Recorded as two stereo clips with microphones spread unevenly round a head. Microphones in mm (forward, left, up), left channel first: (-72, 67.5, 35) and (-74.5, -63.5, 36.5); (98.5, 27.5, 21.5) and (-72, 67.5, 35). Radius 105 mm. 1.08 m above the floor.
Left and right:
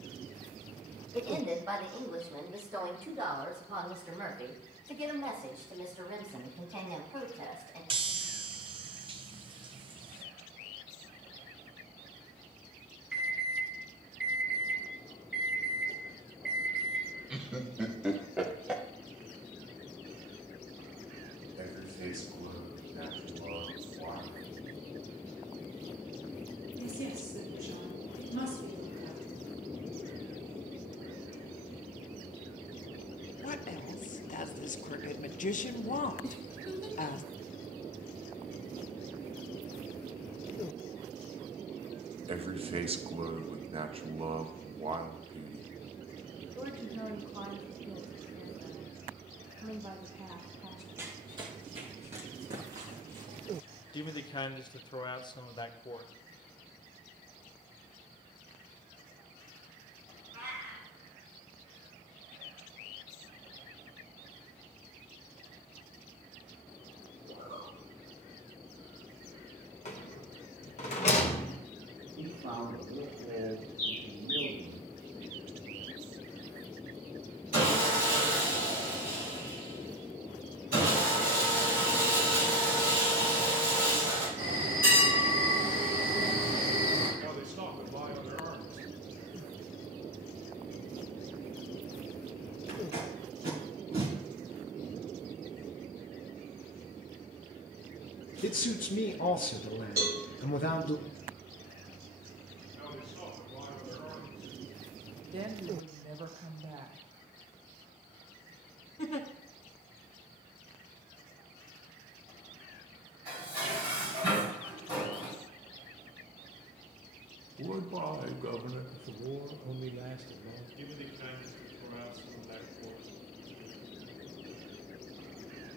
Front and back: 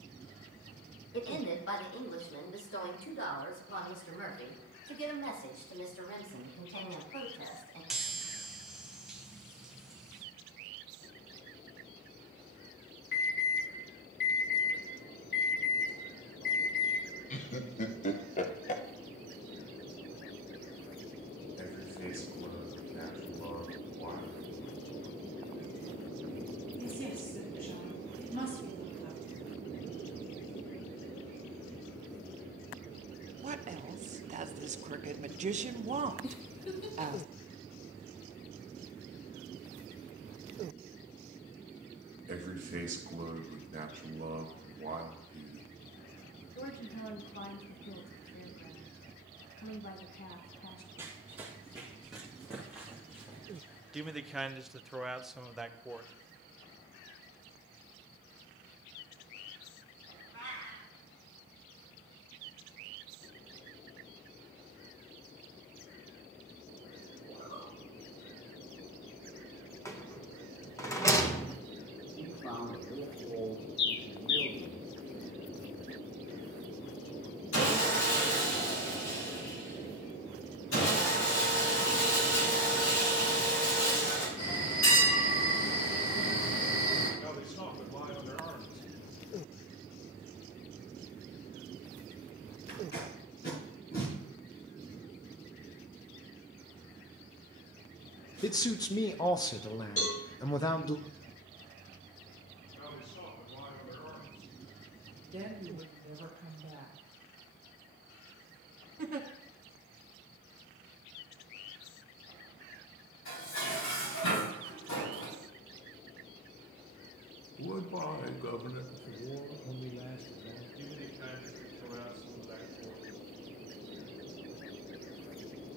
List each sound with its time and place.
1.1 s a woman speaking: 10° right, 1.7 m; by 7.8 s 35° right, 7 m
7.9 s a chime: 100° right, 0.7 m
13.1 s an alarm: 5° right, 2 m
17.3 s laughter: 10° right, 0.8 m
21.6 s a man speaking: 60° right, 5 m
26.8 s a woman speaking: 65° right, 4.5 m
33.4 s a woman speaking: 115° left, 0.5 m
36.2 s a giggle: 40° right, 1.0 m
42.3 s a man speaking: 135° right, 1.0 m
46.5 s a woman speaking: 25° right, 1.3 m
51.0 s running footsteps: 145° right, 1.2 m; by 54.5 s 95° right, 3.5 m
53.9 s a man speaking: 75° left, 0.6 m
60.3 s a cat meowing: 55° right, 3 m
67.2 s a zipper: 80° right, 3.5 m
69.8 s a rattle: 55° left, 1.0 m
72.2 s a man speaking: 90° right, 2.5 m
73.8 s a bird: 10° left, 0.5 m
77.5 s sawing: 40° right, 4 m
84.4 s a bell: 40° right, 4.5 m
87.2 s a man speaking: 75° right, 1.0 m
92.7 s tape being pulled: 65° right, 3 m
98.4 s a man speaking: 55° left, 0.5 m
100.0 s a cowbell: 70° right, 3 m
102.8 s a man speaking: 10° right, 1.9 m
105.3 s a woman speaking: 140° right, 1.0 m
109.0 s a giggle: 125° left, 1.0 m
113.2 s dishes clattering: 30° right, 5 m
117.6 s a man speaking: 45° right, 0.8 m
118.9 s a man speaking: 70° right, 0.6 m
120.8 s a man speaking: 115° right, 3.5 m